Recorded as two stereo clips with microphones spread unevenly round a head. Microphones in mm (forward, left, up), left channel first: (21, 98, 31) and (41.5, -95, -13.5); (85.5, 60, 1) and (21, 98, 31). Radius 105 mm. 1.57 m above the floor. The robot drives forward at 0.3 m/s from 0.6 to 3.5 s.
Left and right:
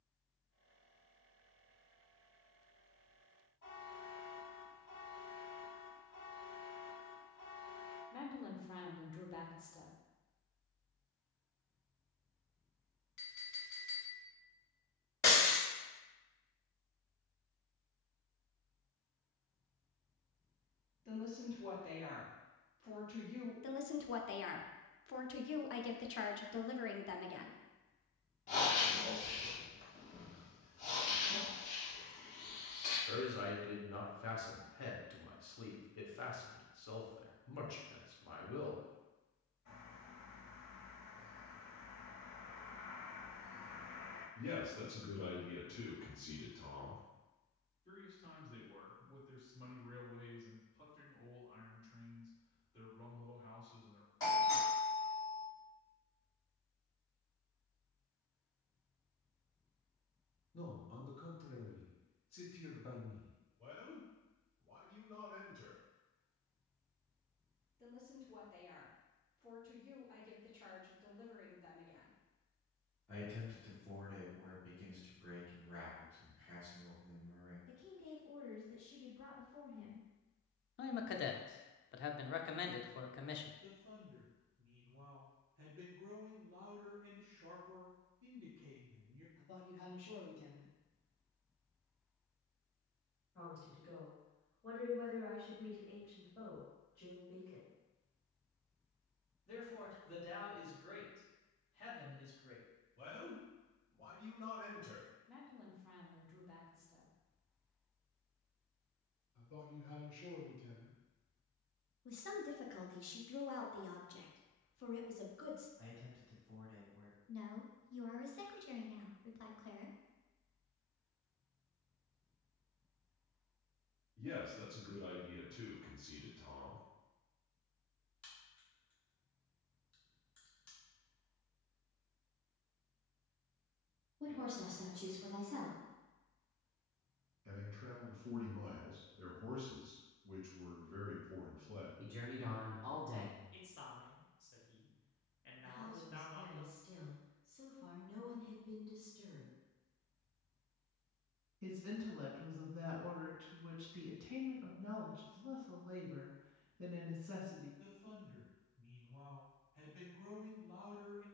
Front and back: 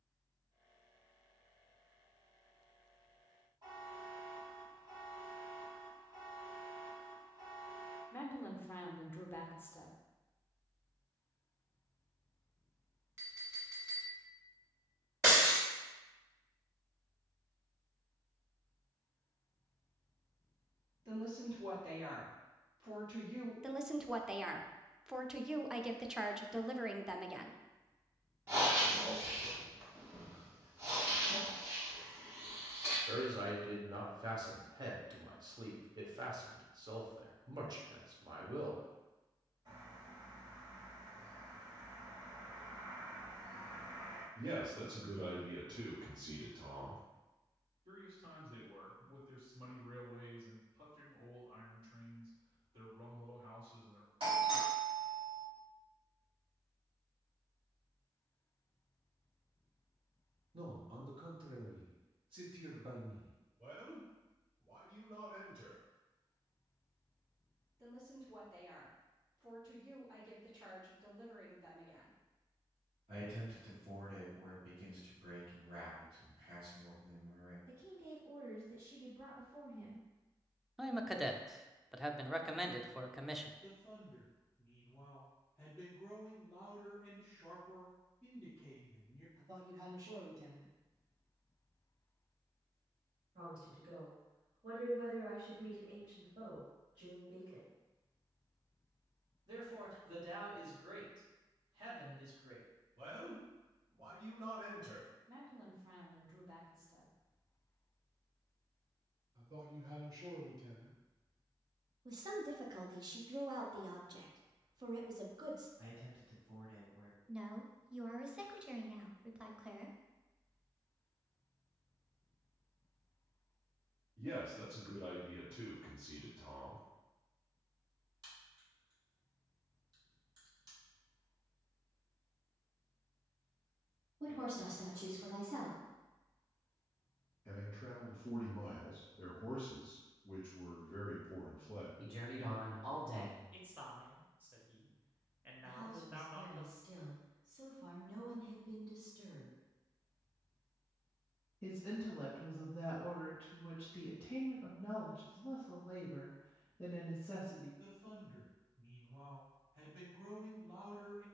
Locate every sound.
3.6 s a buzzer: 130° left, 1.4 m
8.1 s a woman speaking: 45° left, 0.6 m
13.2 s a clink: 110° left, 1.4 m
15.2 s breaking glass: 160° left, 1.6 m
21.1 s a woman speaking: 150° left, 1.3 m
23.6 s a woman speaking: 70° left, 0.6 m
28.5 s breathing: 130° left, 1.0 m
33.1 s a man speaking: 115° left, 0.9 m
39.6 s a bird: 115° left, 1.3 m
44.4 s a man speaking: 120° left, 1.1 m
47.9 s a man speaking: 165° left, 1.6 m
54.2 s a doorbell: 175° left, 1.6 m
60.5 s a man speaking: 160° left, 0.9 m
63.6 s a man speaking: 165° right, 1.9 m
67.8 s a woman speaking: 160° left, 1.5 m
73.1 s a man speaking: 175° right, 1.2 m
77.7 s a woman speaking: 110° left, 1.3 m
80.8 s a man speaking: 55° left, 0.5 m
83.6 s a man speaking: 110° right, 1.5 m
89.4 s a man speaking: 105° left, 1.2 m
93.3 s a woman speaking: 170° left, 1.9 m
99.5 s a man speaking: 155° left, 1.5 m
103.0 s a man speaking: 145° left, 1.2 m
105.3 s a woman speaking: straight behind, 0.8 m
109.3 s a man speaking: 115° left, 1.7 m
112.0 s a woman speaking: 130° left, 0.7 m
115.8 s a man speaking: 170° left, 2.0 m
117.3 s a woman speaking: 75° left, 0.7 m
124.2 s a man speaking: 175° right, 1.8 m
128.2 s a crack: 175° left, 0.7 m
134.2 s a woman speaking: 150° right, 1.0 m
137.4 s a man speaking: 115° right, 1.3 m
142.0 s a man speaking: 165° right, 1.0 m
143.5 s a man speaking: 100° left, 1.0 m
145.6 s a woman speaking: 155° left, 1.2 m
151.6 s a woman speaking: 115° right, 1.2 m
157.8 s a man speaking: 150° left, 1.7 m